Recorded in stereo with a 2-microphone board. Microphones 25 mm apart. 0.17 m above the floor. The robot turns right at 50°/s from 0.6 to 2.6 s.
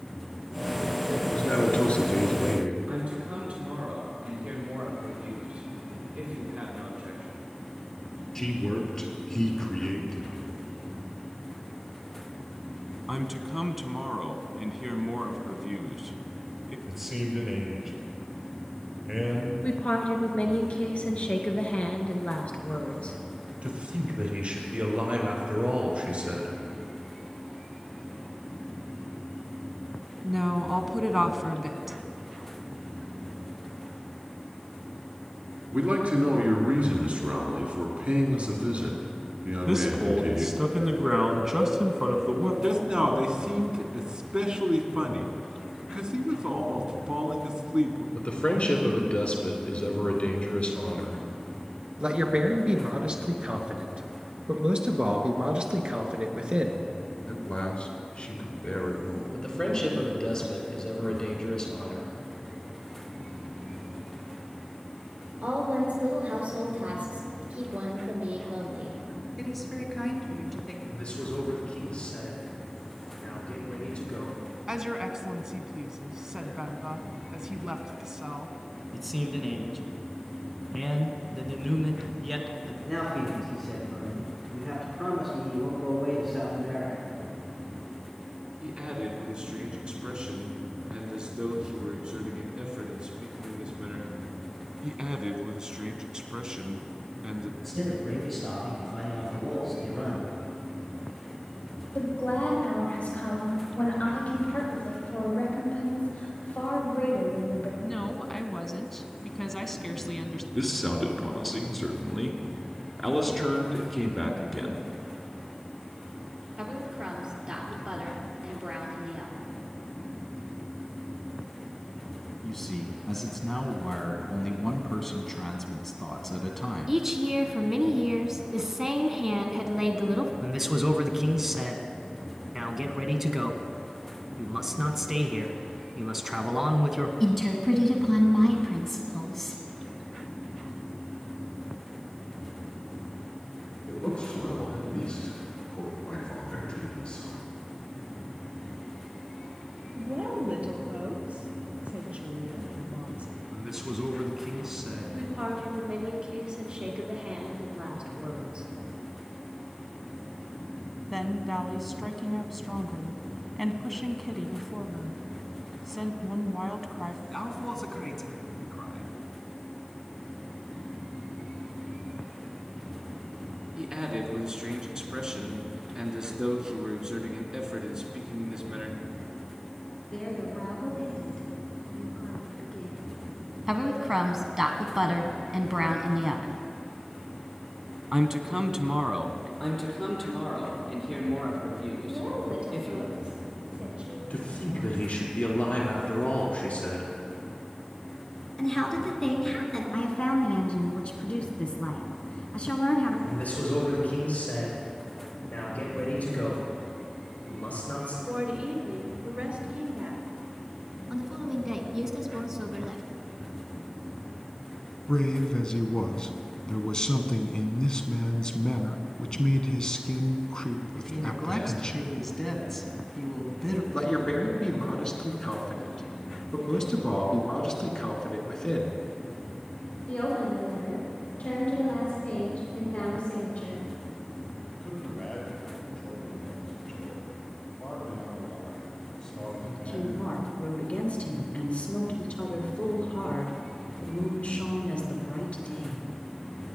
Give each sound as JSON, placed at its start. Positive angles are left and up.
{"t": 1.2, "sound": "a man speaking", "azimuth_deg": 65, "distance_m": 2.5}
{"t": 2.9, "sound": "a man speaking", "side_deg": -60, "distance_m": 3.5}
{"t": 8.3, "sound": "a man speaking", "side_deg": 20, "distance_m": 3.5}
{"t": 13.1, "sound": "a man speaking", "side_deg": -5, "distance_m": 1.2}
{"t": 16.9, "sound": "a man speaking", "side_deg": -10, "distance_m": 4.0}
{"t": 19.6, "sound": "a woman speaking", "side_deg": 55, "distance_m": 2.0}
{"t": 23.6, "sound": "a man speaking", "side_deg": -55, "distance_m": 5.0}
{"t": 30.2, "sound": "a woman speaking", "side_deg": -5, "distance_m": 1.1}
{"t": 35.7, "sound": "a man speaking", "side_deg": -60, "distance_m": 3.0}
{"t": 39.7, "sound": "a man speaking", "side_deg": -15, "distance_m": 1.4}
{"t": 42.6, "sound": "a man speaking", "side_deg": -40, "distance_m": 2.0}
{"t": 48.1, "sound": "a man speaking", "side_deg": 55, "distance_m": 3.0}
{"t": 52.0, "sound": "a man speaking", "side_deg": -45, "distance_m": 2.0}
{"t": 57.3, "sound": "a man speaking", "side_deg": 50, "distance_m": 3.0}
{"t": 59.3, "sound": "a man speaking", "side_deg": 30, "distance_m": 4.0}
{"t": 65.4, "sound": "a woman speaking", "side_deg": -70, "distance_m": 5.5}
{"t": 69.4, "sound": "a woman speaking", "side_deg": 0, "distance_m": 3.0}
{"t": 70.8, "sound": "a man speaking", "side_deg": 50, "distance_m": 5.0}
{"t": 74.7, "sound": "a woman speaking", "side_deg": -25, "distance_m": 1.1}
{"t": 78.9, "sound": "a man speaking", "side_deg": 0, "distance_m": 1.5}
{"t": 82.8, "sound": "a man speaking", "side_deg": 5, "distance_m": 2.5}
{"t": 88.6, "sound": "a man speaking", "side_deg": -40, "distance_m": 2.0}
{"t": 94.8, "sound": "a man speaking", "side_deg": -30, "distance_m": 1.1}
{"t": 97.6, "sound": "a man speaking", "side_deg": 5, "distance_m": 6.0}
{"t": 101.9, "sound": "a woman speaking", "side_deg": 75, "distance_m": 6.0}
{"t": 107.8, "sound": "a woman speaking", "side_deg": 15, "distance_m": 1.2}
{"t": 110.5, "sound": "a man speaking", "side_deg": 5, "distance_m": 2.5}
{"t": 116.6, "sound": "a woman speaking", "side_deg": -35, "distance_m": 4.0}
{"t": 122.4, "sound": "a man speaking", "side_deg": 10, "distance_m": 1.3}
{"t": 126.9, "sound": "a woman speaking", "side_deg": -15, "distance_m": 1.3}
{"t": 130.4, "sound": "a man speaking", "side_deg": -10, "distance_m": 1.5}
{"t": 137.2, "sound": "a woman speaking", "side_deg": 10, "distance_m": 1.5}
{"t": 143.9, "sound": "a man speaking", "side_deg": 40, "distance_m": 7.0}
{"t": 149.9, "sound": "a woman speaking", "side_deg": -70, "distance_m": 3.5}
{"t": 153.5, "sound": "a man speaking", "side_deg": -15, "distance_m": 1.4}
{"t": 155.2, "sound": "a woman speaking", "side_deg": -40, "distance_m": 3.5}
{"t": 161.1, "sound": "a woman speaking", "side_deg": 0, "distance_m": 1.0}
{"t": 167.3, "sound": "a man speaking", "side_deg": 10, "distance_m": 1.8}
{"t": 173.8, "sound": "a man speaking", "side_deg": -30, "distance_m": 2.5}
{"t": 180.1, "sound": "a woman speaking", "side_deg": 25, "distance_m": 2.5}
{"t": 183.7, "sound": "a woman speaking", "side_deg": -15, "distance_m": 1.1}
{"t": 188.1, "sound": "a man speaking", "side_deg": -20, "distance_m": 1.0}
{"t": 189.6, "sound": "a man speaking", "side_deg": 5, "distance_m": 5.0}
{"t": 192.0, "sound": "a woman speaking", "side_deg": -50, "distance_m": 6.5}
{"t": 194.3, "sound": "a man speaking", "side_deg": 70, "distance_m": 4.5}
{"t": 198.6, "sound": "a woman speaking", "side_deg": 20, "distance_m": 3.0}
{"t": 199.9, "sound": "a woman speaking", "side_deg": 55, "distance_m": 1.6}
{"t": 203.3, "sound": "a man speaking", "side_deg": 80, "distance_m": 6.5}
{"t": 208.2, "sound": "a woman speaking", "side_deg": -55, "distance_m": 3.0}
{"t": 211.1, "sound": "a woman speaking", "side_deg": -15, "distance_m": 1.7}
{"t": 215.1, "sound": "a man speaking", "side_deg": 35, "distance_m": 1.2}
{"t": 220.9, "sound": "a woman speaking", "side_deg": 10, "distance_m": 1.6}
{"t": 223.9, "sound": "a man speaking", "side_deg": 30, "distance_m": 2.0}
{"t": 230.1, "sound": "a woman speaking", "side_deg": 60, "distance_m": 6.0}
{"t": 234.7, "sound": "a man speaking", "side_deg": 25, "distance_m": 5.5}
{"t": 239.6, "sound": "a woman speaking", "side_deg": 60, "distance_m": 3.5}